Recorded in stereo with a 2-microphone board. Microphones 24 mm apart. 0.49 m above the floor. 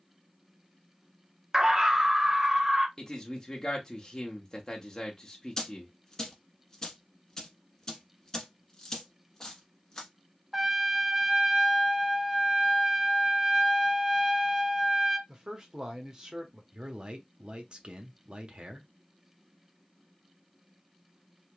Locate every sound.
1.5 s a scream: 25° right (ahead or behind), 0.8 m
3.0 s a man speaking: 20° left (ahead or behind), 0.9 m
5.6 s a dropped coin: 25° left (ahead or behind), 1.2 m
10.5 s a trumpet: 10° right (ahead or behind), 0.6 m
15.3 s a man speaking: 35° right (ahead or behind), 1.1 m
16.7 s a man speaking: 50° right (ahead or behind), 0.9 m